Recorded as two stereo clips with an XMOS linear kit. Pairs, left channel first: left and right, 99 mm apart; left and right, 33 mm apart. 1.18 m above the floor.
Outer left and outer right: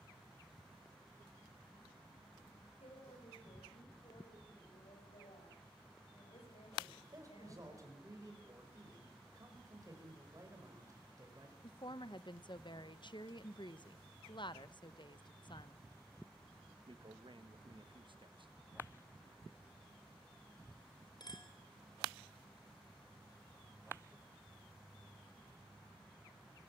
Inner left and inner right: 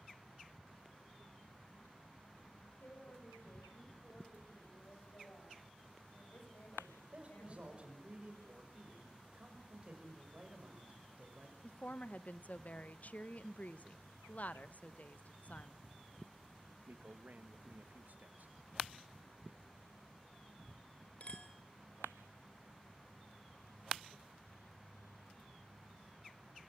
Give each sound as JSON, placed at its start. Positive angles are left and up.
{"t": 2.8, "sound": "a woman speaking", "side_deg": 85, "distance_m": 6.0}
{"t": 7.0, "sound": "a man speaking", "side_deg": -35, "distance_m": 5.5}
{"t": 11.6, "sound": "a woman speaking", "side_deg": 50, "distance_m": 1.0}
{"t": 16.9, "sound": "a man speaking", "side_deg": -55, "distance_m": 1.3}
{"t": 21.2, "sound": "a clink", "side_deg": 45, "distance_m": 4.0}